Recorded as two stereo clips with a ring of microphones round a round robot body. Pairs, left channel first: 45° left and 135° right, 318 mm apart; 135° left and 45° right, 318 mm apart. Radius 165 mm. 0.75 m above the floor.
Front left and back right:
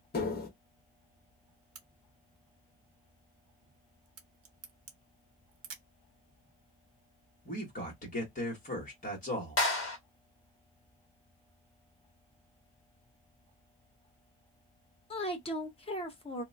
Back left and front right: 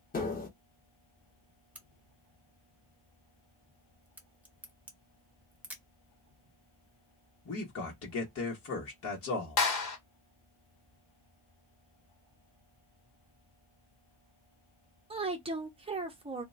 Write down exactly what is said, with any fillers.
We've got to get there first, that's all. I don't care for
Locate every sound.
0.1 s tapping: 90° left, 1.0 m
1.8 s a crack: 130° right, 0.9 m
7.5 s a man speaking: 105° left, 1.2 m
9.6 s a clap: 100° left, 1.1 m
15.1 s a woman speaking: straight ahead, 0.7 m